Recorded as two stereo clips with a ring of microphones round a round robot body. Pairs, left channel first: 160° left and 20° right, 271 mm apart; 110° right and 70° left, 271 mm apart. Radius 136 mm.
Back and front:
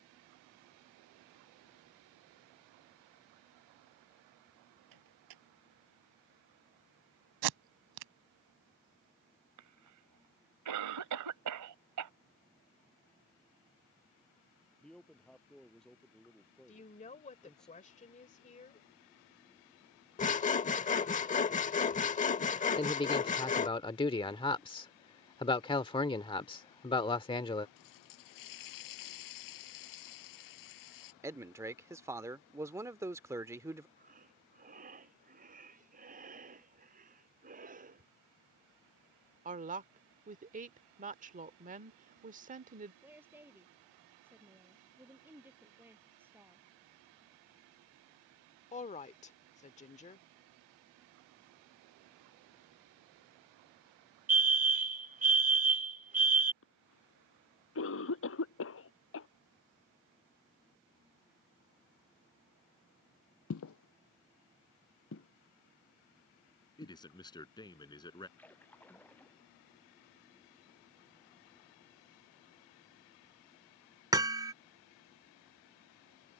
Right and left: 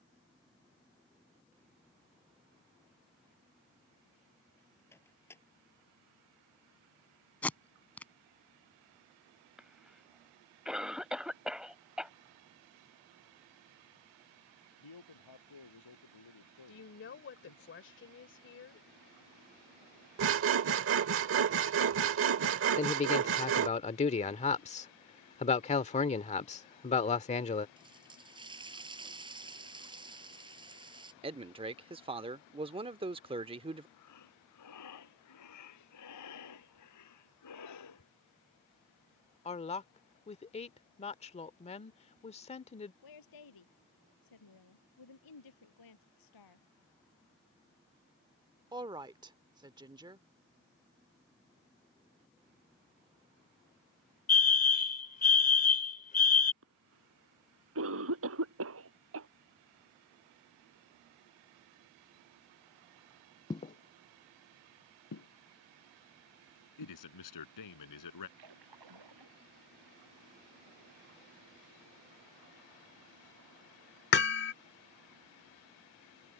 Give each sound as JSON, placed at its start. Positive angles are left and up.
{"t": 4.9, "sound": "a microwave", "azimuth_deg": -30}
{"t": 7.4, "sound": "tape being pulled", "azimuth_deg": -30}
{"t": 9.6, "sound": "a cough", "azimuth_deg": -20}
{"t": 14.8, "sound": "a man speaking", "azimuth_deg": -115}
{"t": 16.7, "sound": "a woman speaking", "azimuth_deg": -145}
{"t": 20.2, "sound": "sawing", "azimuth_deg": 100}
{"t": 22.8, "sound": "a man speaking", "azimuth_deg": -150}
{"t": 27.8, "sound": "a running tap", "azimuth_deg": 140}
{"t": 31.2, "sound": "a man speaking", "azimuth_deg": 40}
{"t": 34.0, "sound": "breathing", "azimuth_deg": -85}
{"t": 39.5, "sound": "a woman speaking", "azimuth_deg": -60}
{"t": 43.0, "sound": "a woman speaking", "azimuth_deg": -105}
{"t": 48.7, "sound": "a woman speaking", "azimuth_deg": 125}
{"t": 54.3, "sound": "a fire alarm", "azimuth_deg": -70}
{"t": 56.6, "sound": "a cough", "azimuth_deg": 110}
{"t": 63.5, "sound": "footsteps", "azimuth_deg": 175}
{"t": 66.8, "sound": "a man speaking", "azimuth_deg": -125}
{"t": 68.4, "sound": "a splash", "azimuth_deg": 75}
{"t": 74.1, "sound": "hammering", "azimuth_deg": -90}